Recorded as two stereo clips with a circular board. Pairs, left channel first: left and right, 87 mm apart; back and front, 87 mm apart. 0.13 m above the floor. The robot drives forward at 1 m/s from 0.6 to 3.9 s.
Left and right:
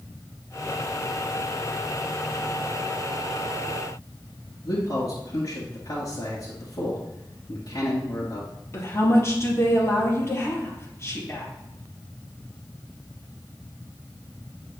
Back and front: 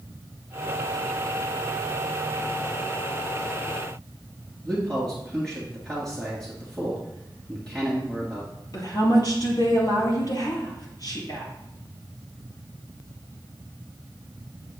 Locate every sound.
4.7 s a man speaking: 100° left, 2.0 m
8.7 s a woman speaking: 145° left, 3 m